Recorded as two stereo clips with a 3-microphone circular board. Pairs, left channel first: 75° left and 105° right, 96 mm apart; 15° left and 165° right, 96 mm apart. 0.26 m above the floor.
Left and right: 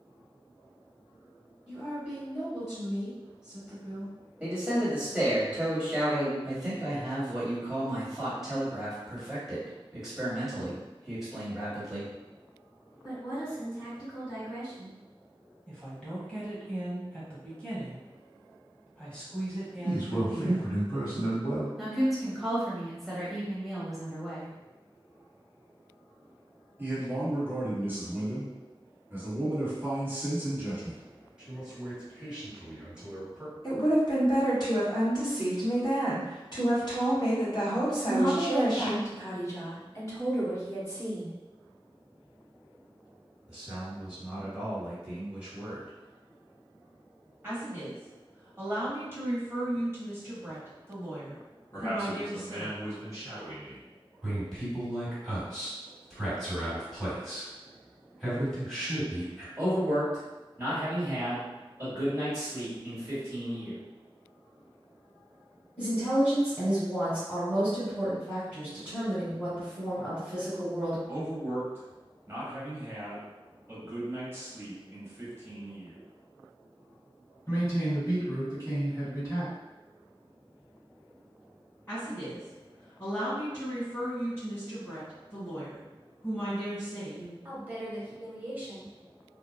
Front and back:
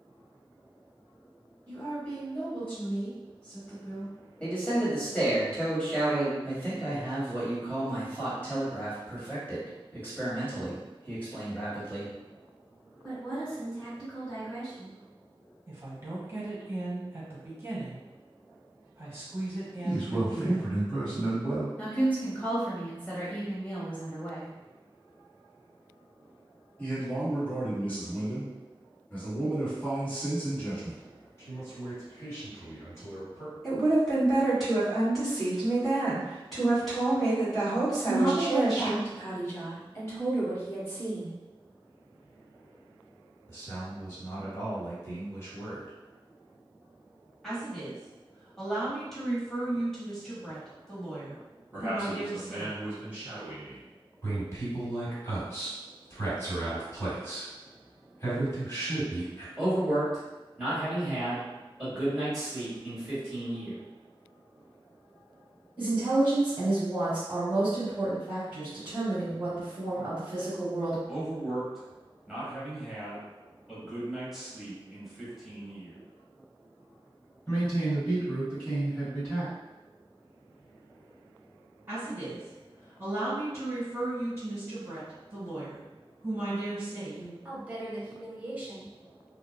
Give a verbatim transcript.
You are being noble to me, said the girl. They descended the stair, Toad shouting, I think I have what you call my thought telegraph perfected, experimentally, he explained rapidly. But what a syntactical digression. If I don't get it in at the beginning, I squeeze it in. He's well favored in person as well. Now Coons can call for me and said our evening meal was underway. He had long regarded Missus Wyndham as a woman of fine sense and judgment. She must wait patiently until her per- It would have been better to have undeceived me then, to have told me that the hopes I was cherishing. Back to Khadijah and told her what he had seen. The sound was not at all like the English word. As it is, allow me to refer you to Mister Brett, the lawyer. Perhaps it was the man who has been shadowing me. When people like us, threats are out of place. Everything should be overworked, not having had a good night's sleep in fifteen years. His intelligence and his wants are most important factors determining what the form of the physical world. Overworked, not having had a good night's sleep in fifteen years. To maintain the beetroot, the cane had to be tapped. As it is, allow me to refer you to Mister Brett, the lawyer, whom I dare say. I'll better the humiliation.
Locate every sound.
1.7 s a woman speaking: 35° right, 1.7 m
4.4 s a man speaking: 50° right, 1.3 m
6.4 s a man speaking: 25° right, 1.4 m
13.0 s a woman speaking: 80° left, 1.5 m
15.7 s a woman speaking: 150° left, 1.3 m
19.8 s a man speaking: 80° left, 1.4 m
21.8 s a woman speaking: 15° right, 0.9 m
26.8 s a man speaking: 50° right, 1.6 m
31.4 s a man speaking: 30° right, 1.7 m
33.6 s a woman speaking: 105° left, 1.9 m
38.1 s a woman speaking: 50° left, 1.1 m
43.5 s a man speaking: 35° right, 1.7 m
47.4 s a woman speaking: 65° right, 1.1 m
51.7 s a man speaking: 130° left, 1.7 m
54.2 s a man speaking: 10° right, 1.8 m
59.6 s a man speaking: 90° right, 1.4 m
65.8 s a woman speaking: 135° left, 1.1 m
71.1 s a man speaking: 80° right, 1.0 m
77.5 s a man speaking: 85° left, 1.8 m
81.9 s a woman speaking: 135° left, 1.8 m
87.5 s a woman speaking: 130° right, 0.9 m